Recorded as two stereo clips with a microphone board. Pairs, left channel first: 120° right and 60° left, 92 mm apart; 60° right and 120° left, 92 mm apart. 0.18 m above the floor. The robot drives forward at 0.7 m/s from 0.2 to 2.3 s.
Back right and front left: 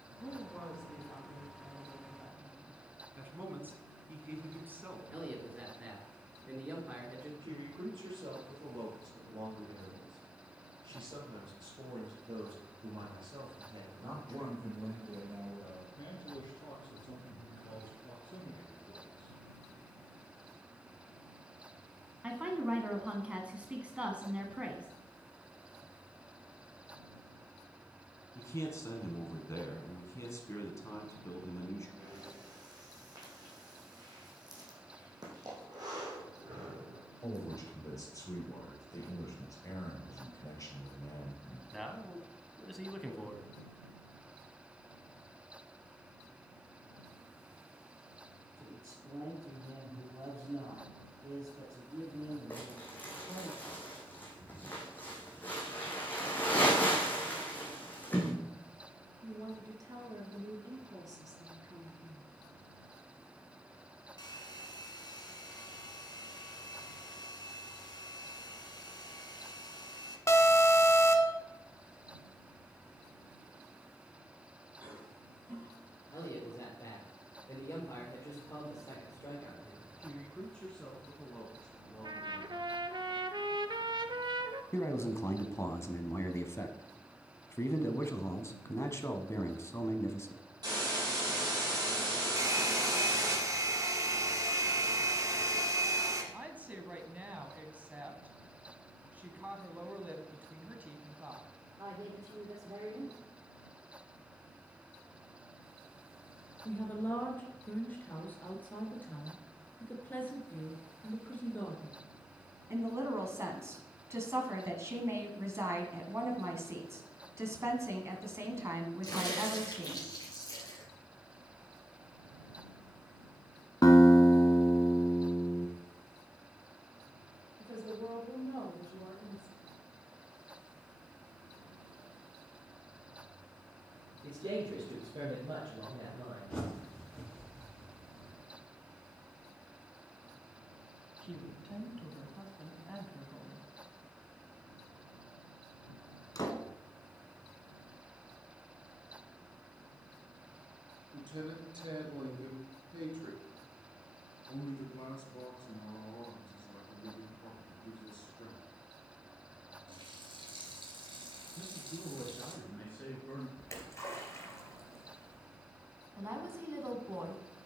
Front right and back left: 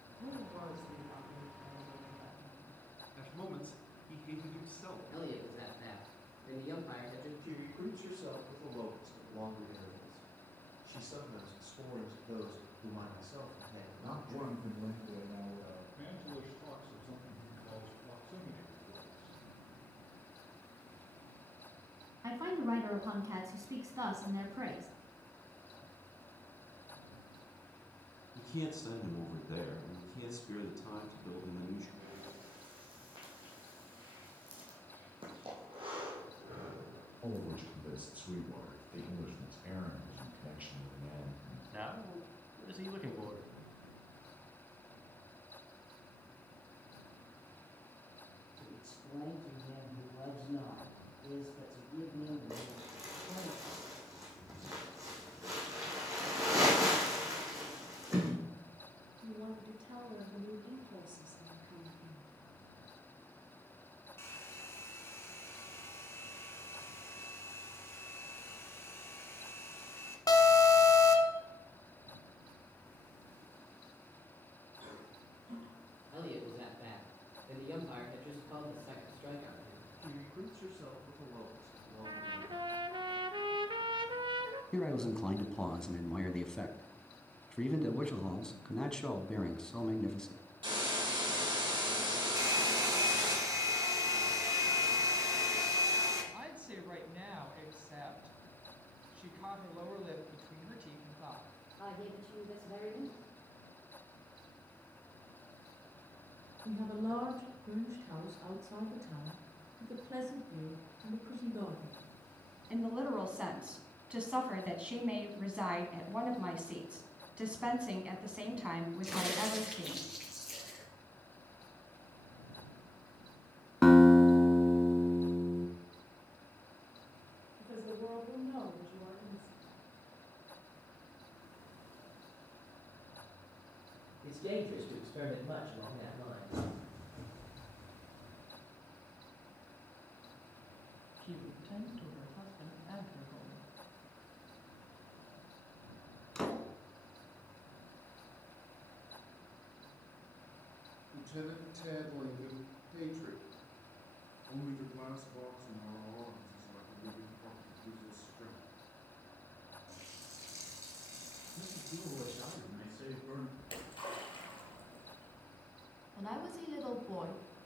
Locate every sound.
0.2 s a woman speaking: 145° left, 5 m; by 2.9 s 155° left, 6.5 m
3.2 s a man speaking: 5° left, 1.5 m
5.1 s a man speaking: 10° right, 3 m
7.4 s a man speaking: 80° left, 4.5 m
14.0 s a man speaking: 110° left, 6.5 m
16.0 s a man speaking: 130° right, 3 m
22.2 s a woman speaking: 130° left, 1.2 m
28.4 s a man speaking: 80° right, 2.0 m
32.0 s breathing: 100° left, 3.5 m
37.2 s a man speaking: 170° right, 4.5 m
41.7 s a man speaking: 150° left, 1.1 m
48.6 s a man speaking: straight ahead, 4 m
52.5 s crumpling: 170° left, 3 m
59.2 s a woman speaking: 105° left, 2.5 m
64.2 s a hair dryer: 115° right, 1.2 m
70.3 s an alarm: 75° right, 0.9 m
74.8 s a toilet flushing: 130° left, 4 m
76.1 s a man speaking: 175° right, 4.5 m
80.0 s a man speaking: 165° left, 1.6 m
82.0 s a trumpet: 95° left, 0.6 m
84.7 s a man speaking: 135° right, 1.1 m
90.6 s a hiss: 100° left, 6.5 m
92.4 s a hair dryer: 90° left, 1.7 m
96.3 s a woman speaking: 80° left, 1.3 m
101.8 s a woman speaking: 5° left, 3.5 m
106.7 s a woman speaking: 170° left, 2.5 m
112.7 s a woman speaking: 55° left, 1.8 m
119.0 s a crack: 160° right, 3.5 m
123.8 s a guitar: 145° right, 0.9 m
127.6 s a woman speaking: 100° left, 4.5 m
134.2 s a man speaking: 85° left, 5 m
136.5 s a bird: 165° left, 6 m
141.2 s a woman speaking: 5° right, 1.2 m
146.3 s a door slam: 145° right, 1.3 m
151.1 s a man speaking: 80° left, 3 m
154.5 s a man speaking: 120° right, 3 m
159.9 s a running tap: 65° left, 2 m
161.6 s a man speaking: 175° left, 3 m
163.6 s a splash: 65° right, 2.5 m
166.2 s a woman speaking: 35° left, 1.8 m